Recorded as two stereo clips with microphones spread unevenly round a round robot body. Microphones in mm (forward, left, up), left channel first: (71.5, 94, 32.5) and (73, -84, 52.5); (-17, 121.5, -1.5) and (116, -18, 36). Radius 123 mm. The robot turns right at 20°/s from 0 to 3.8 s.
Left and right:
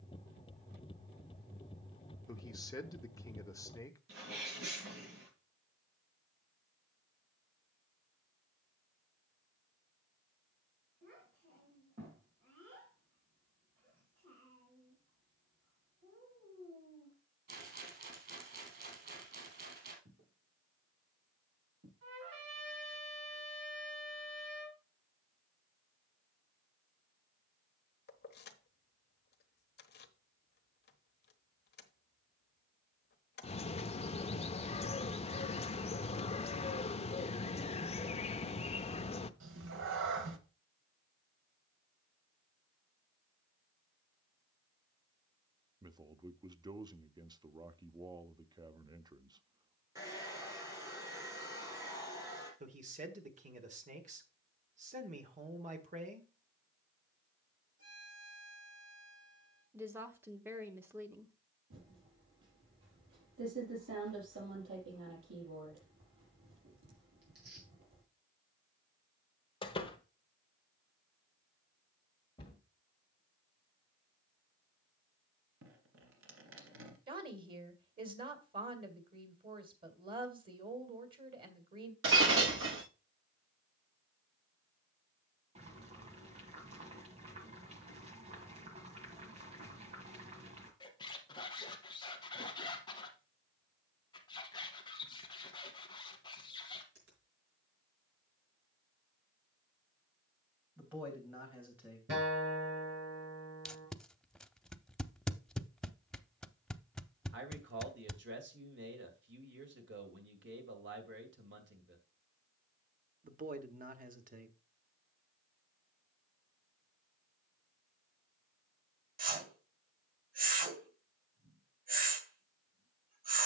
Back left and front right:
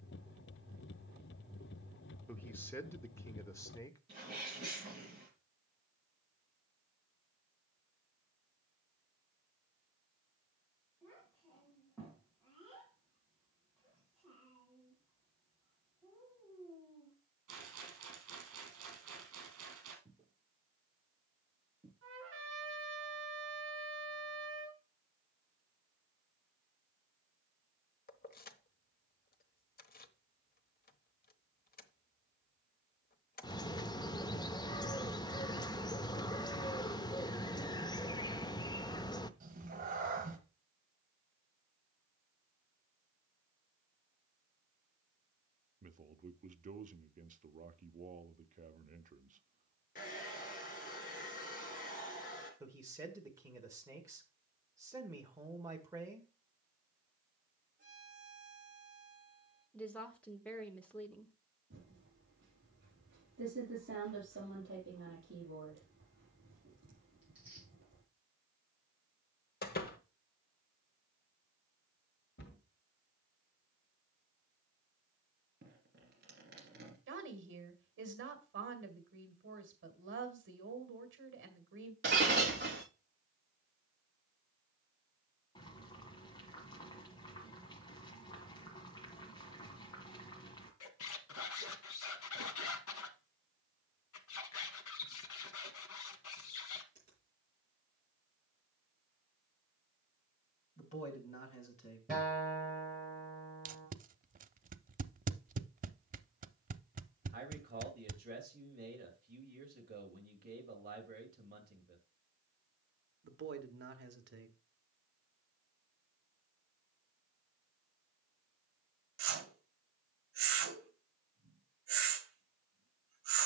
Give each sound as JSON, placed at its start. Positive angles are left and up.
{"t": 2.3, "sound": "a man speaking", "azimuth_deg": 90, "distance_m": 0.8}
{"t": 4.1, "sound": "a sneeze", "azimuth_deg": -115, "distance_m": 4.5}
{"t": 11.0, "sound": "a child speaking", "azimuth_deg": -140, "distance_m": 3.0}
{"t": 17.5, "sound": "a rattle", "azimuth_deg": -60, "distance_m": 3.5}
{"t": 20.1, "sound": "footsteps", "azimuth_deg": -120, "distance_m": 6.0}
{"t": 22.0, "sound": "a trumpet", "azimuth_deg": -90, "distance_m": 5.0}
{"t": 28.1, "sound": "keys jangling", "azimuth_deg": 105, "distance_m": 1.0}
{"t": 33.4, "sound": "a bird", "azimuth_deg": 95, "distance_m": 0.6}
{"t": 39.4, "sound": "a cat meowing", "azimuth_deg": -105, "distance_m": 1.2}
{"t": 45.8, "sound": "a man speaking", "azimuth_deg": -35, "distance_m": 0.8}
{"t": 50.0, "sound": "a hair dryer", "azimuth_deg": -165, "distance_m": 1.9}
{"t": 52.6, "sound": "a man speaking", "azimuth_deg": -130, "distance_m": 1.6}
{"t": 57.8, "sound": "a violin", "azimuth_deg": -105, "distance_m": 5.5}
{"t": 59.7, "sound": "a woman speaking", "azimuth_deg": -165, "distance_m": 0.9}
{"t": 61.7, "sound": "typing on a keyboard", "azimuth_deg": -95, "distance_m": 4.5}
{"t": 67.2, "sound": "tearing paper", "azimuth_deg": -130, "distance_m": 4.0}
{"t": 69.6, "sound": "a door slam", "azimuth_deg": 145, "distance_m": 1.1}
{"t": 72.4, "sound": "a cupboard door", "azimuth_deg": 155, "distance_m": 1.9}
{"t": 75.6, "sound": "dripping", "azimuth_deg": -100, "distance_m": 2.0}
{"t": 77.1, "sound": "a woman speaking", "azimuth_deg": -60, "distance_m": 2.0}
{"t": 82.0, "sound": "breaking glass", "azimuth_deg": -110, "distance_m": 7.0}
{"t": 85.5, "sound": "boiling", "azimuth_deg": -155, "distance_m": 1.4}
{"t": 90.8, "sound": "a squeak", "azimuth_deg": 165, "distance_m": 0.9}
{"t": 97.0, "sound": "a finger snap", "azimuth_deg": -120, "distance_m": 5.5}
{"t": 100.8, "sound": "a man speaking", "azimuth_deg": -175, "distance_m": 3.5}
{"t": 102.1, "sound": "a guitar", "azimuth_deg": -135, "distance_m": 5.5}
{"t": 103.7, "sound": "tape being pulled", "azimuth_deg": 5, "distance_m": 0.6}
{"t": 107.3, "sound": "a man speaking", "azimuth_deg": -105, "distance_m": 2.0}
{"t": 113.2, "sound": "a man speaking", "azimuth_deg": -65, "distance_m": 1.3}
{"t": 119.2, "sound": "a whoosh", "azimuth_deg": -50, "distance_m": 1.8}